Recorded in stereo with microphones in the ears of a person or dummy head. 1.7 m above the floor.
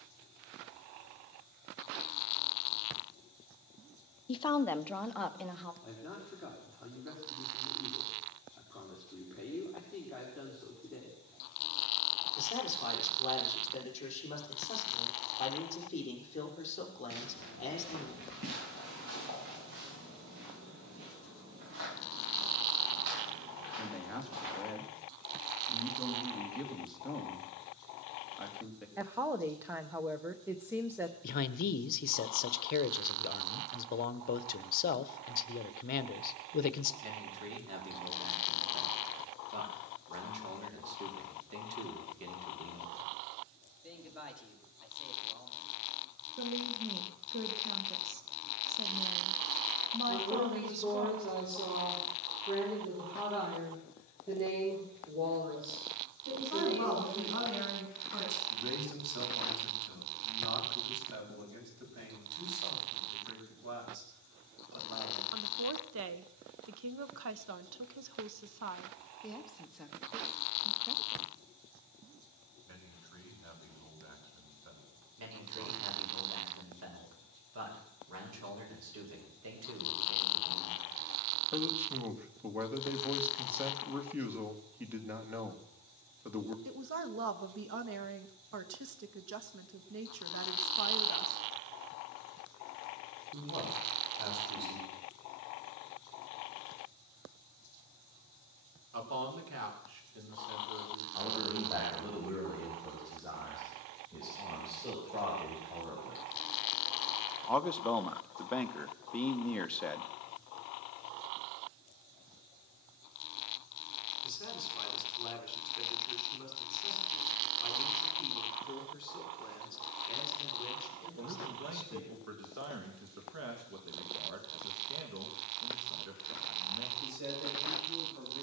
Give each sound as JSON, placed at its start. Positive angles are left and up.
{"t": 4.3, "sound": "a woman speaking", "side_deg": 35, "distance_m": 0.6}
{"t": 5.8, "sound": "a man speaking", "side_deg": 5, "distance_m": 5.0}
{"t": 12.4, "sound": "a man speaking", "side_deg": 40, "distance_m": 5.5}
{"t": 17.1, "sound": "footsteps", "side_deg": -60, "distance_m": 9.5}
{"t": 23.8, "sound": "a man speaking", "side_deg": 0, "distance_m": 3.0}
{"t": 29.0, "sound": "a woman speaking", "side_deg": -10, "distance_m": 0.8}
{"t": 31.2, "sound": "a man speaking", "side_deg": 50, "distance_m": 1.0}
{"t": 37.0, "sound": "a man speaking", "side_deg": -35, "distance_m": 4.0}
{"t": 43.8, "sound": "a man speaking", "side_deg": -5, "distance_m": 4.5}
{"t": 46.4, "sound": "a woman speaking", "side_deg": -35, "distance_m": 2.0}
{"t": 50.1, "sound": "a woman speaking", "side_deg": -25, "distance_m": 6.0}
{"t": 56.2, "sound": "a woman speaking", "side_deg": -85, "distance_m": 9.5}
{"t": 58.5, "sound": "a man speaking", "side_deg": -85, "distance_m": 8.0}
{"t": 65.3, "sound": "a woman speaking", "side_deg": -75, "distance_m": 1.1}
{"t": 69.2, "sound": "a woman speaking", "side_deg": 0, "distance_m": 1.8}
{"t": 72.7, "sound": "a man speaking", "side_deg": -70, "distance_m": 6.0}
{"t": 75.2, "sound": "a man speaking", "side_deg": -85, "distance_m": 6.0}
{"t": 81.5, "sound": "a man speaking", "side_deg": -10, "distance_m": 2.5}
{"t": 86.7, "sound": "a woman speaking", "side_deg": -70, "distance_m": 1.6}
{"t": 93.3, "sound": "a man speaking", "side_deg": -55, "distance_m": 6.0}
{"t": 98.9, "sound": "a man speaking", "side_deg": -70, "distance_m": 3.5}
{"t": 101.1, "sound": "a man speaking", "side_deg": -20, "distance_m": 7.0}
{"t": 107.5, "sound": "a man speaking", "side_deg": 10, "distance_m": 1.0}
{"t": 114.2, "sound": "a man speaking", "side_deg": 30, "distance_m": 6.0}
{"t": 121.2, "sound": "a man speaking", "side_deg": -85, "distance_m": 2.5}
{"t": 127.0, "sound": "a man speaking", "side_deg": -55, "distance_m": 10.0}